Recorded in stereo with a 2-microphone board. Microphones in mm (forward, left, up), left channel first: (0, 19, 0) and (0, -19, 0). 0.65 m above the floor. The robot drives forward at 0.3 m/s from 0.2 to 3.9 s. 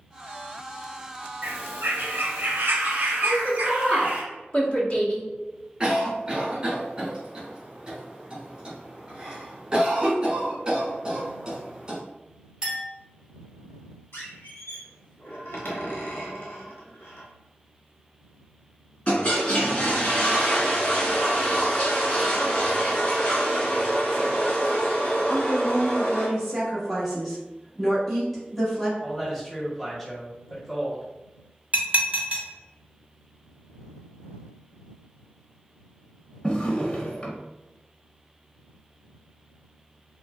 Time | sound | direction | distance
1.4 | a bird | 55° right (ahead or behind) | 0.7 m
3.2 | a woman speaking | 40° left (ahead or behind) | 1.0 m
5.8 | a cough | 25° right (ahead or behind) | 1.2 m
12.6 | a clink | 20° right (ahead or behind) | 1.6 m
14.1 | a squeak | 70° left (ahead or behind) | 0.9 m
19.1 | a toilet flushing | 35° left (ahead or behind) | 1.1 m
25.3 | a woman speaking | centre (ahead or behind) | 1.4 m
29.0 | a man speaking | 5° left (ahead or behind) | 1.9 m
31.7 | dishes clattering | 45° right (ahead or behind) | 1.1 m
36.4 | a drawer | 30° left (ahead or behind) | 0.5 m